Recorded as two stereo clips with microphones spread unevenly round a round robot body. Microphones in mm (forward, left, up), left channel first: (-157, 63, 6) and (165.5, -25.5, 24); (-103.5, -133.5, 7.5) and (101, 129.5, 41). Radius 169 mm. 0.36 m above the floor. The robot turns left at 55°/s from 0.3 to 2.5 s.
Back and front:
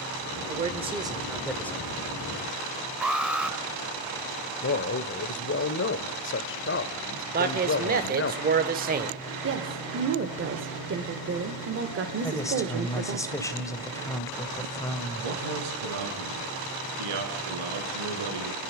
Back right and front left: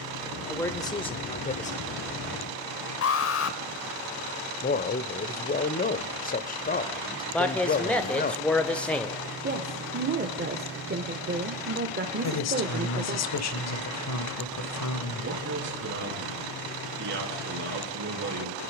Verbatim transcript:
Wade and Susan, how good is it? Moreover, it is well known such gods. But his well methods known. were the same. Yes, I know it does, Gimperfield, and I've got no suspicion for that. suspicions of the Count were profound. What was the He asked aloud, no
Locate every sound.
0.5 s a man speaking: 55° right, 0.9 m; by 1.9 s 130° right, 0.9 m
3.0 s an alarm: 105° right, 1.3 m
4.6 s a man speaking: 170° right, 1.1 m
7.3 s a man speaking: 55° right, 1.4 m
9.4 s a woman speaking: 5° left, 1.3 m
12.2 s a woman speaking: 120° right, 1.4 m
15.2 s a man speaking: 5° right, 4.5 m